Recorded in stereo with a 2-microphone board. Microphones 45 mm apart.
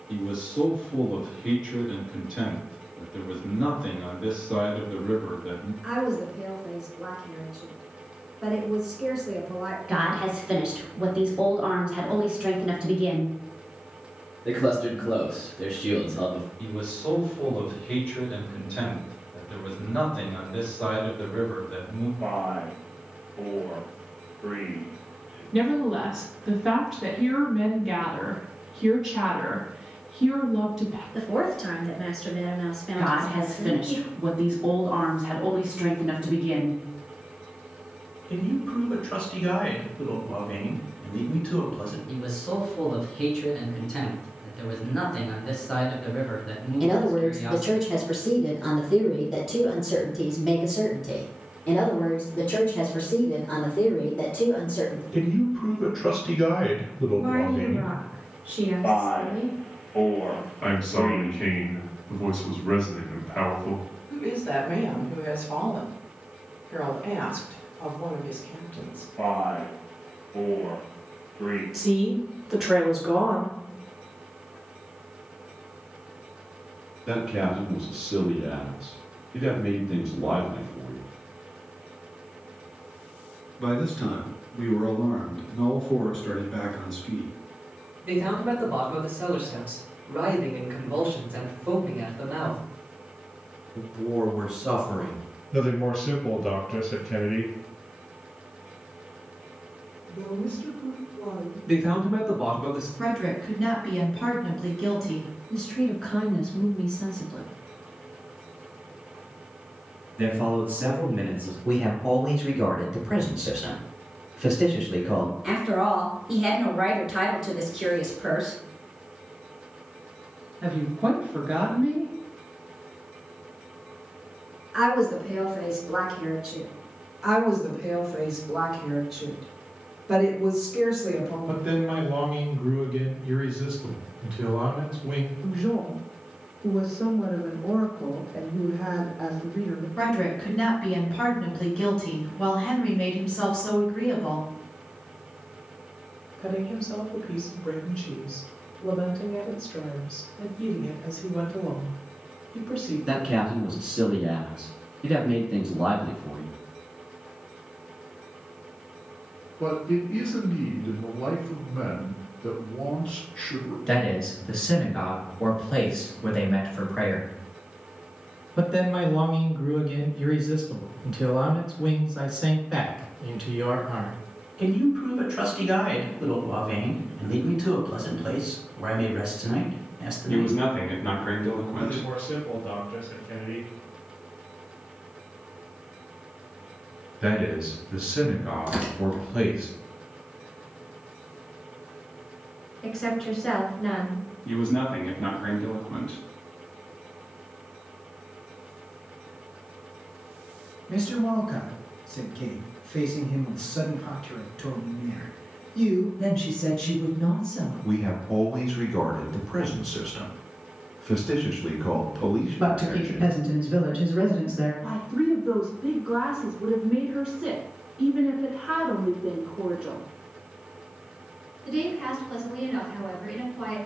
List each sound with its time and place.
0.1 s a man speaking: 5° right (ahead or behind), 1.7 m
5.8 s a woman speaking: 5° right (ahead or behind), 1.2 m
9.9 s a woman speaking: 20° right (ahead or behind), 1.2 m
14.4 s a man speaking: 15° left (ahead or behind), 1.8 m
16.6 s a man speaking: 25° left (ahead or behind), 2.0 m
22.2 s a man speaking: 20° left (ahead or behind), 1.7 m
25.5 s a woman speaking: 5° right (ahead or behind), 1.7 m
31.1 s a woman speaking: 5° left (ahead or behind), 1.2 m
33.0 s a woman speaking: 20° right (ahead or behind), 1.5 m
38.3 s a man speaking: 25° left (ahead or behind), 1.1 m
42.1 s a man speaking: 15° left (ahead or behind), 1.4 m
46.8 s a woman speaking: centre (ahead or behind), 1.3 m
51.7 s a woman speaking: 30° left (ahead or behind), 1.5 m
55.1 s a man speaking: 5° right (ahead or behind), 1.5 m
57.1 s a woman speaking: 30° right (ahead or behind), 1.5 m
58.8 s a man speaking: 20° left (ahead or behind), 1.8 m
60.6 s a man speaking: 15° left (ahead or behind), 1.7 m
64.1 s a woman speaking: 40° left (ahead or behind), 1.7 m
69.2 s a man speaking: 35° left (ahead or behind), 2.0 m
71.7 s a woman speaking: 5° right (ahead or behind), 1.3 m
77.1 s a man speaking: 10° right (ahead or behind), 1.7 m
83.6 s a man speaking: 5° left (ahead or behind), 1.3 m
88.0 s a man speaking: 40° right (ahead or behind), 1.7 m
93.8 s a man speaking: 5° right (ahead or behind), 1.2 m
95.5 s a man speaking: centre (ahead or behind), 1.5 m
100.1 s a woman speaking: 25° left (ahead or behind), 1.8 m
101.7 s a man speaking: 15° right (ahead or behind), 1.1 m
103.0 s a woman speaking: 5° left (ahead or behind), 1.5 m
105.5 s a woman speaking: 15° left (ahead or behind), 1.1 m
110.2 s a man speaking: 45° right (ahead or behind), 1.6 m
111.7 s a man speaking: 5° right (ahead or behind), 1.3 m
115.4 s a woman speaking: 15° right (ahead or behind), 1.4 m
120.6 s a woman speaking: 25° right (ahead or behind), 1.3 m
124.7 s a woman speaking: 15° right (ahead or behind), 1.4 m
127.2 s a woman speaking: 5° right (ahead or behind), 1.8 m
131.5 s a man speaking: 20° right (ahead or behind), 1.7 m
135.4 s a woman speaking: centre (ahead or behind), 1.1 m
140.0 s a woman speaking: 20° left (ahead or behind), 1.5 m
146.4 s a woman speaking: 15° left (ahead or behind), 1.7 m
153.1 s a man speaking: 15° right (ahead or behind), 1.1 m
159.6 s a man speaking: 25° left (ahead or behind), 1.4 m
163.9 s a man speaking: 15° left (ahead or behind), 1.3 m
168.6 s a man speaking: 5° right (ahead or behind), 1.1 m
174.6 s a man speaking: 20° right (ahead or behind), 1.5 m
180.3 s a man speaking: 45° left (ahead or behind), 1.8 m
181.8 s a man speaking: 30° left (ahead or behind), 1.4 m
187.2 s a man speaking: 15° right (ahead or behind), 1.3 m
188.7 s tearing paper: 30° right (ahead or behind), 1.2 m
192.8 s a woman speaking: 10° left (ahead or behind), 1.2 m
194.4 s a man speaking: 15° left (ahead or behind), 1.5 m
200.9 s a man speaking: 15° left (ahead or behind), 1.1 m
206.2 s a woman speaking: 10° left (ahead or behind), 1.8 m
207.8 s a man speaking: centre (ahead or behind), 1.2 m
212.6 s a man speaking: 25° right (ahead or behind), 1.2 m
214.8 s a woman speaking: 20° right (ahead or behind), 1.7 m
221.7 s a woman speaking: 10° right (ahead or behind), 1.6 m